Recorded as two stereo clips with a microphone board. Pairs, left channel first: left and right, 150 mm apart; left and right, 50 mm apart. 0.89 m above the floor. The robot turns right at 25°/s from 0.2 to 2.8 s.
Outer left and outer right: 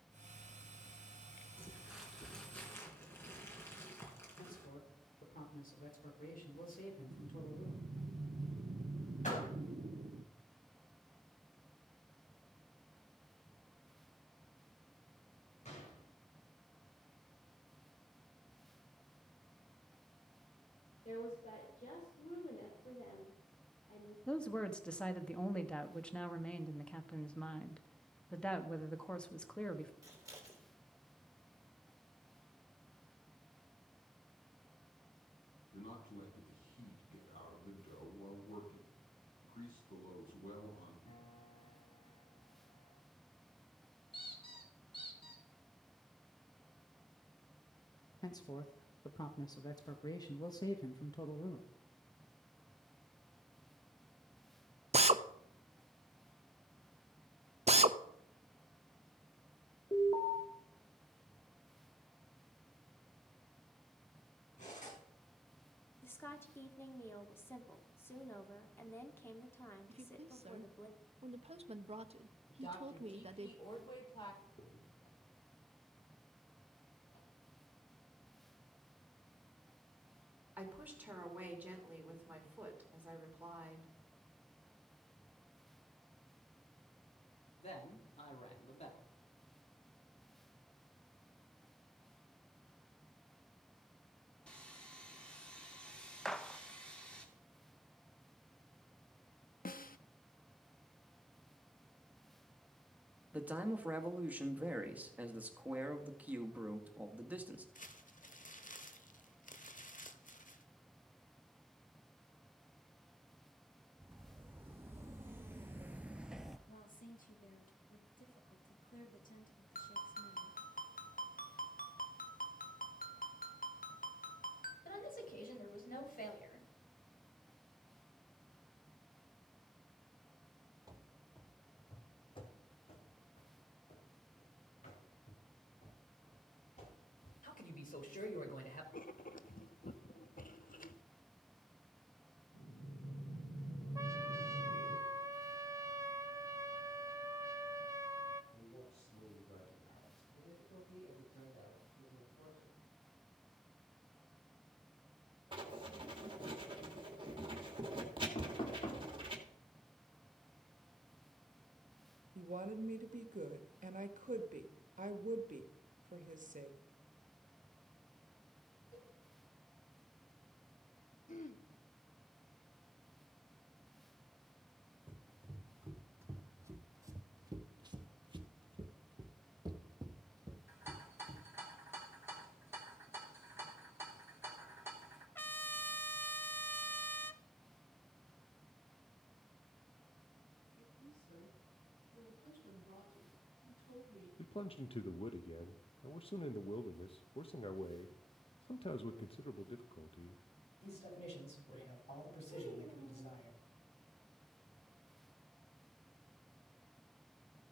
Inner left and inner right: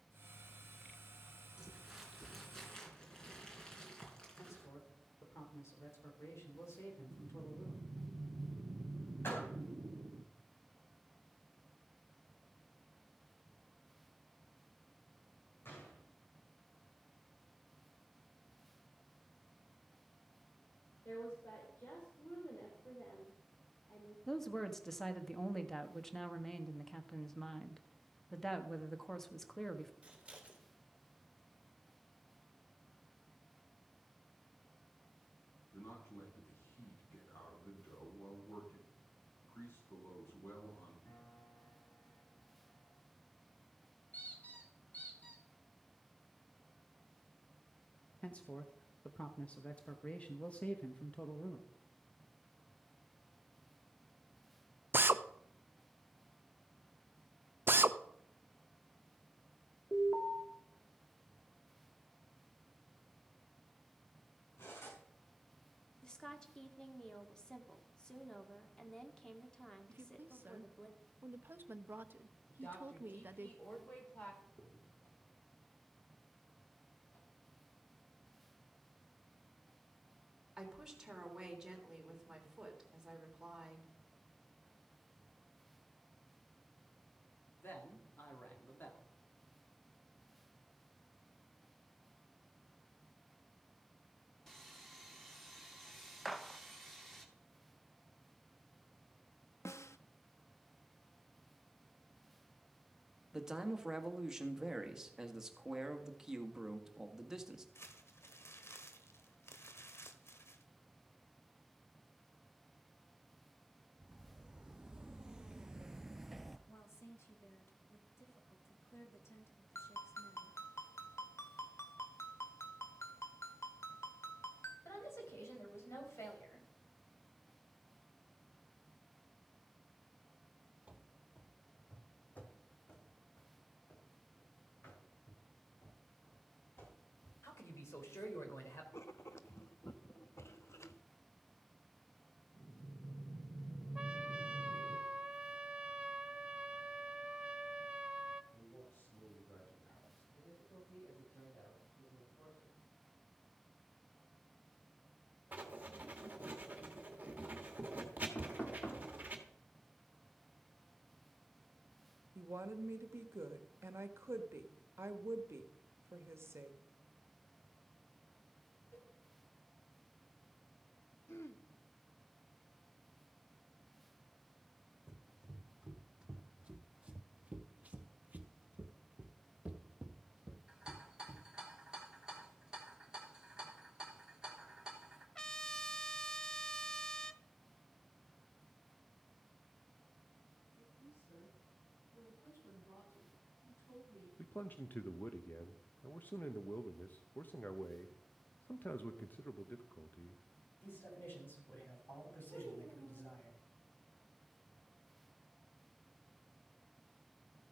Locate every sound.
1.6 s crumpling: 15° right, 3.5 m; by 4.7 s 15° left, 3.5 m
4.4 s a man speaking: 75° left (ahead or behind), 3.5 m
7.1 s breathing: 60° right (ahead or behind), 0.7 m
9.2 s a door slam: 60° left (ahead or behind), 4.5 m
15.7 s a gunshot: 55° left (ahead or behind), 3.5 m
21.1 s a woman speaking: 55° left (ahead or behind), 3 m
24.3 s a woman speaking: 5° left (ahead or behind), 1.2 m
30.0 s scissors: 25° right (ahead or behind), 3 m
35.7 s a man speaking: 65° left (ahead or behind), 7.5 m
41.0 s a piano: 70° left (ahead or behind), 7.5 m
44.1 s a squeak: 40° left (ahead or behind), 2.5 m
48.2 s a man speaking: 25° left (ahead or behind), 0.9 m
54.9 s a drill: 50° right (ahead or behind), 0.6 m
59.9 s an alarm: 40° left (ahead or behind), 2 m
64.6 s cutlery clinking: 60° left (ahead or behind), 5.5 m
66.0 s a woman speaking: 15° left (ahead or behind), 1.8 m
69.9 s a woman speaking: 45° right (ahead or behind), 0.9 m
72.5 s a woman speaking: 35° left (ahead or behind), 3.5 m
74.4 s a crack: 45° left (ahead or behind), 3 m
80.6 s a woman speaking: 10° right (ahead or behind), 3 m
87.6 s a man speaking: 45° left (ahead or behind), 2.5 m
94.5 s sawing: 5° left (ahead or behind), 2.5 m
96.2 s a gunshot: 5° left (ahead or behind), 0.6 m
99.7 s a snare drum: 85° left, 0.6 m
103.3 s a man speaking: 10° right (ahead or behind), 1.6 m
107.8 s crumpling: 65° left (ahead or behind), 1.2 m
114.0 s footsteps: 15° right (ahead or behind), 3 m; by 116.6 s centre (ahead or behind), 1.1 m
116.7 s a woman speaking: 70° left (ahead or behind), 2 m
119.8 s a ringtone: 80° left, 1.3 m
124.8 s a woman speaking: 80° left, 4 m
130.9 s running footsteps: 25° right (ahead or behind), 1.1 m; by 137.3 s 55° left (ahead or behind), 8 m
137.4 s a man speaking: 75° left (ahead or behind), 3 m
138.9 s writing: 75° left (ahead or behind), 0.6 m
142.5 s breathing: 65° left (ahead or behind), 7 m
143.9 s a trumpet: 20° right (ahead or behind), 0.7 m
148.5 s a man speaking: 50° left (ahead or behind), 6.5 m
150.3 s a man speaking: 75° left (ahead or behind), 5 m
155.5 s writing: 35° right (ahead or behind), 2.0 m
158.3 s knocking: 40° left (ahead or behind), 1.8 m
162.3 s a woman speaking: 65° right (ahead or behind), 1.2 m
168.9 s a cowbell: 70° left (ahead or behind), 9 m
171.3 s throat clearing: 65° left (ahead or behind), 1.0 m
175.1 s running footsteps: 10° right (ahead or behind), 2.5 m; by 181.4 s 20° right (ahead or behind), 2 m
180.7 s a rattle: 15° right (ahead or behind), 3 m
185.3 s a trumpet: 15° left (ahead or behind), 0.5 m
190.7 s a woman speaking: 85° left, 8.5 m
194.4 s a man speaking: 40° left (ahead or behind), 0.7 m
200.8 s a man speaking: 50° left (ahead or behind), 6.5 m
202.5 s a child speaking: 70° left (ahead or behind), 4 m